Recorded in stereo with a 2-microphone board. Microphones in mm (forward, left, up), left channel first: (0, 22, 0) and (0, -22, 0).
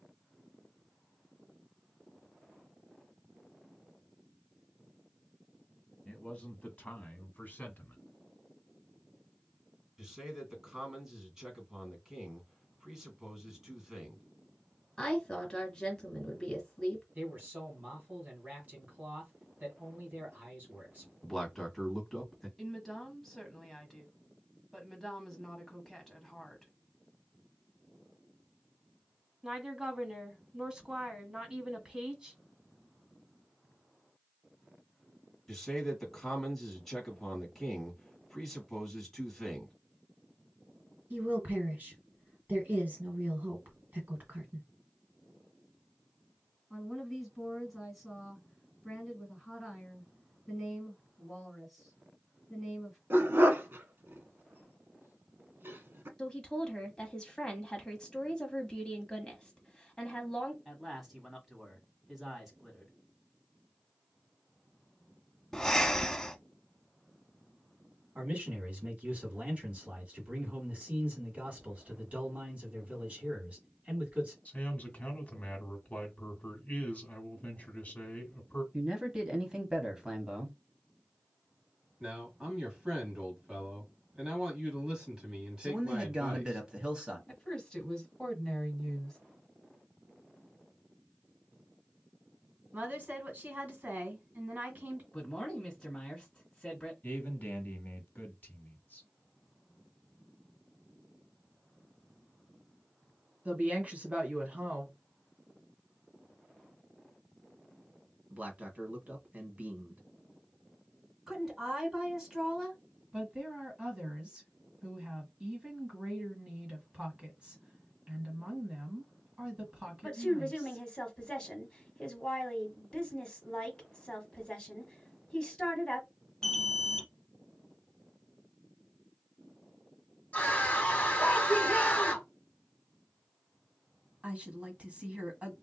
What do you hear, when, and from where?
6.0 s a man speaking: 25° left (ahead or behind), 1.4 m; by 8.0 s 45° left (ahead or behind), 1.7 m
10.0 s a man speaking: 10° right (ahead or behind), 2 m
15.0 s a woman speaking: 15° left (ahead or behind), 1.8 m
17.1 s a man speaking: 40° right (ahead or behind), 2 m
21.2 s a man speaking: 5° left (ahead or behind), 1.8 m
22.6 s a woman speaking: 5° left (ahead or behind), 1.1 m
29.4 s a woman speaking: 20° right (ahead or behind), 1.2 m
35.5 s a man speaking: 5° left (ahead or behind), 1.6 m
41.1 s a woman speaking: 45° right (ahead or behind), 2 m
46.7 s a woman speaking: centre (ahead or behind), 1.7 m
53.1 s a dog barking: 60° right (ahead or behind), 0.7 m
56.2 s a woman speaking: 20° left (ahead or behind), 1.1 m
60.6 s a man speaking: 5° right (ahead or behind), 1.1 m
65.5 s breathing: 10° left (ahead or behind), 0.7 m
68.2 s a man speaking: 30° right (ahead or behind), 1.7 m
74.5 s a man speaking: 35° left (ahead or behind), 1.4 m
78.7 s a man speaking: 15° right (ahead or behind), 1.0 m
82.0 s a man speaking: 20° right (ahead or behind), 1.4 m
85.6 s a man speaking: 15° right (ahead or behind), 0.9 m
87.3 s a woman speaking: 15° left (ahead or behind), 1.5 m
92.7 s a woman speaking: 40° right (ahead or behind), 2.0 m
95.1 s a man speaking: 10° left (ahead or behind), 1.2 m
97.0 s a man speaking: 40° left (ahead or behind), 1.3 m
103.5 s a woman speaking: 30° right (ahead or behind), 1.2 m
108.3 s a man speaking: 35° right (ahead or behind), 1.2 m
111.3 s a woman speaking: 15° right (ahead or behind), 2 m
113.1 s a woman speaking: 25° right (ahead or behind), 1.6 m
120.0 s a woman speaking: 20° left (ahead or behind), 1.3 m
126.4 s an alarm: 10° left (ahead or behind), 0.7 m
130.3 s a scream: 35° left (ahead or behind), 1.3 m
134.2 s a woman speaking: 30° right (ahead or behind), 1.2 m